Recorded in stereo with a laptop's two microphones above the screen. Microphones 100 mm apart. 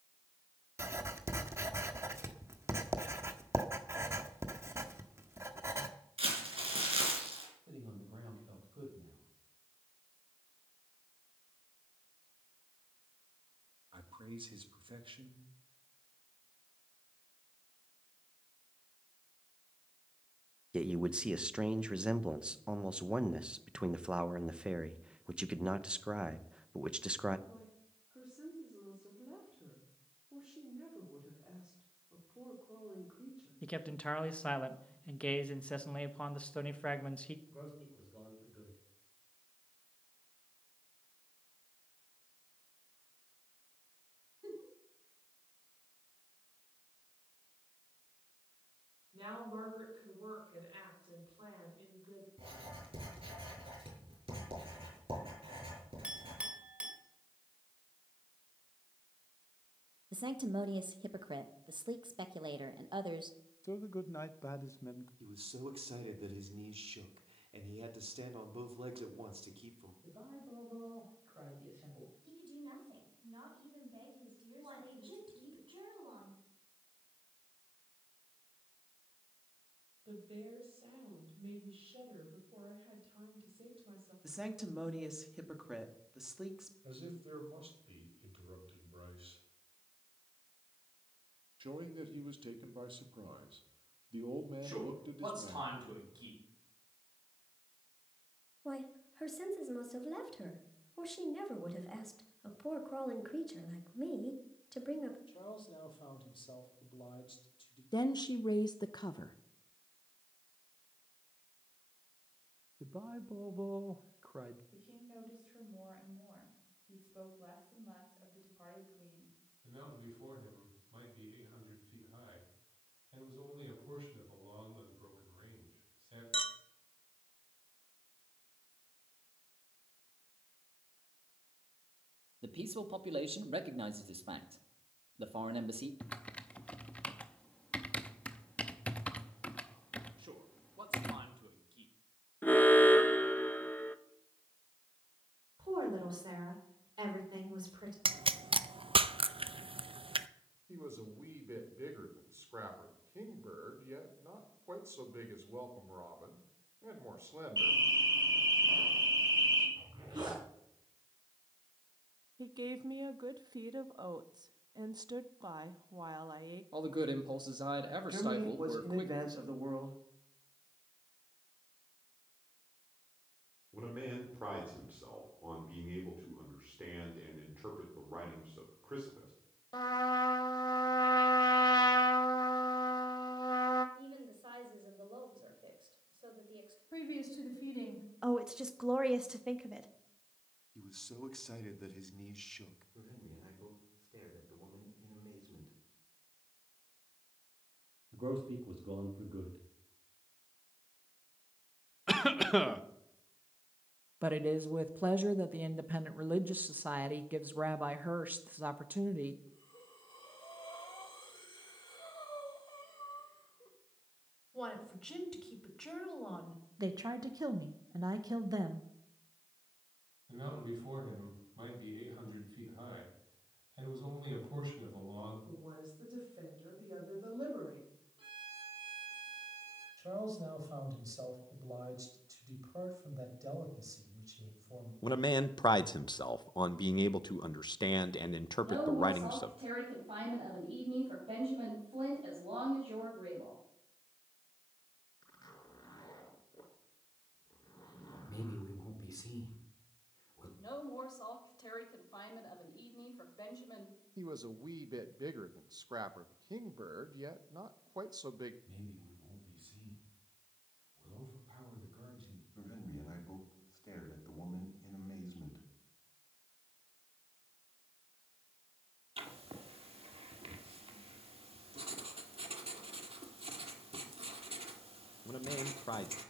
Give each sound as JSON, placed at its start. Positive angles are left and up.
{"t": 0.8, "sound": "writing", "side_deg": -30, "distance_m": 1.4}
{"t": 6.2, "sound": "crumpling", "side_deg": -75, "distance_m": 5.0}
{"t": 7.7, "sound": "a man speaking", "side_deg": -65, "distance_m": 6.0}
{"t": 13.9, "sound": "a man speaking", "side_deg": -60, "distance_m": 1.4}
{"t": 20.7, "sound": "a man speaking", "side_deg": -10, "distance_m": 0.6}
{"t": 27.5, "sound": "a woman speaking", "side_deg": -10, "distance_m": 2.5}
{"t": 33.6, "sound": "a man speaking", "side_deg": 10, "distance_m": 1.2}
{"t": 37.5, "sound": "a man speaking", "side_deg": 0, "distance_m": 4.5}
{"t": 44.4, "sound": "a giggle", "side_deg": -40, "distance_m": 5.0}
{"t": 49.1, "sound": "a woman speaking", "side_deg": -60, "distance_m": 8.5}
{"t": 52.4, "sound": "writing", "side_deg": -70, "distance_m": 7.5}
{"t": 56.0, "sound": "a clink", "side_deg": -10, "distance_m": 2.0}
{"t": 60.1, "sound": "a woman speaking", "side_deg": -50, "distance_m": 1.0}
{"t": 63.6, "sound": "a man speaking", "side_deg": 30, "distance_m": 0.6}
{"t": 65.2, "sound": "a man speaking", "side_deg": -80, "distance_m": 2.0}
{"t": 70.0, "sound": "a man speaking", "side_deg": -35, "distance_m": 4.0}
{"t": 72.2, "sound": "a woman speaking", "side_deg": -55, "distance_m": 8.0}
{"t": 74.6, "sound": "a woman speaking", "side_deg": -60, "distance_m": 8.5}
{"t": 80.0, "sound": "a woman speaking", "side_deg": -75, "distance_m": 5.0}
{"t": 84.2, "sound": "a woman speaking", "side_deg": -5, "distance_m": 1.4}
{"t": 86.8, "sound": "a man speaking", "side_deg": -80, "distance_m": 4.0}
{"t": 91.6, "sound": "a man speaking", "side_deg": -60, "distance_m": 1.8}
{"t": 94.6, "sound": "a man speaking", "side_deg": -50, "distance_m": 6.0}
{"t": 98.7, "sound": "a woman speaking", "side_deg": 5, "distance_m": 1.9}
{"t": 105.3, "sound": "a man speaking", "side_deg": 60, "distance_m": 3.0}
{"t": 107.9, "sound": "a woman speaking", "side_deg": 45, "distance_m": 0.6}
{"t": 112.8, "sound": "a man speaking", "side_deg": -15, "distance_m": 0.6}
{"t": 114.7, "sound": "a woman speaking", "side_deg": -10, "distance_m": 4.5}
{"t": 119.6, "sound": "a man speaking", "side_deg": -70, "distance_m": 8.0}
{"t": 126.3, "sound": "a clink", "side_deg": 65, "distance_m": 1.1}
{"t": 132.4, "sound": "a man speaking", "side_deg": -80, "distance_m": 1.3}
{"t": 136.0, "sound": "typing on a keyboard", "side_deg": 15, "distance_m": 0.6}
{"t": 140.2, "sound": "a man speaking", "side_deg": -60, "distance_m": 1.9}
{"t": 142.4, "sound": "an alarm", "side_deg": 20, "distance_m": 0.6}
{"t": 145.6, "sound": "a woman speaking", "side_deg": -50, "distance_m": 3.5}
{"t": 148.1, "sound": "a pop", "side_deg": -65, "distance_m": 0.6}
{"t": 150.7, "sound": "a man speaking", "side_deg": -30, "distance_m": 3.5}
{"t": 157.6, "sound": "an alarm", "side_deg": -45, "distance_m": 6.5}
{"t": 159.8, "sound": "a zipper", "side_deg": -45, "distance_m": 5.0}
{"t": 162.4, "sound": "a woman speaking", "side_deg": -45, "distance_m": 1.0}
{"t": 166.7, "sound": "a man speaking", "side_deg": -50, "distance_m": 1.5}
{"t": 168.1, "sound": "a man speaking", "side_deg": -45, "distance_m": 1.7}
{"t": 173.7, "sound": "a man speaking", "side_deg": -20, "distance_m": 2.5}
{"t": 179.7, "sound": "a trumpet", "side_deg": 45, "distance_m": 1.2}
{"t": 183.9, "sound": "a woman speaking", "side_deg": -60, "distance_m": 4.0}
{"t": 186.9, "sound": "a woman speaking", "side_deg": 35, "distance_m": 5.0}
{"t": 188.2, "sound": "a woman speaking", "side_deg": -5, "distance_m": 1.0}
{"t": 190.8, "sound": "a man speaking", "side_deg": 5, "distance_m": 1.7}
{"t": 192.9, "sound": "a man speaking", "side_deg": -45, "distance_m": 3.5}
{"t": 198.1, "sound": "a man speaking", "side_deg": -75, "distance_m": 1.5}
{"t": 202.1, "sound": "a cough", "side_deg": 0, "distance_m": 1.1}
{"t": 204.2, "sound": "a woman speaking", "side_deg": -20, "distance_m": 1.0}
{"t": 209.5, "sound": "breathing", "side_deg": 50, "distance_m": 4.0}
{"t": 214.5, "sound": "a woman speaking", "side_deg": 5, "distance_m": 4.5}
{"t": 216.8, "sound": "a woman speaking", "side_deg": -40, "distance_m": 1.0}
{"t": 220.3, "sound": "a man speaking", "side_deg": -55, "distance_m": 8.0}
{"t": 225.5, "sound": "a woman speaking", "side_deg": -55, "distance_m": 6.0}
{"t": 228.2, "sound": "a violin", "side_deg": -60, "distance_m": 7.5}
{"t": 230.0, "sound": "a man speaking", "side_deg": -35, "distance_m": 6.0}
{"t": 235.0, "sound": "a man speaking", "side_deg": 50, "distance_m": 0.7}
{"t": 238.6, "sound": "a woman speaking", "side_deg": -80, "distance_m": 5.5}
{"t": 245.2, "sound": "a zipper", "side_deg": 45, "distance_m": 5.0}
{"t": 248.3, "sound": "a man speaking", "side_deg": 40, "distance_m": 2.5}
{"t": 250.6, "sound": "a woman speaking", "side_deg": 40, "distance_m": 3.5}
{"t": 254.2, "sound": "a man speaking", "side_deg": -40, "distance_m": 0.7}
{"t": 258.7, "sound": "a man speaking", "side_deg": -70, "distance_m": 4.5}
{"t": 262.6, "sound": "a man speaking", "side_deg": 40, "distance_m": 5.0}
{"t": 269.2, "sound": "writing", "side_deg": -80, "distance_m": 1.6}
{"t": 275.2, "sound": "a man speaking", "side_deg": 55, "distance_m": 0.6}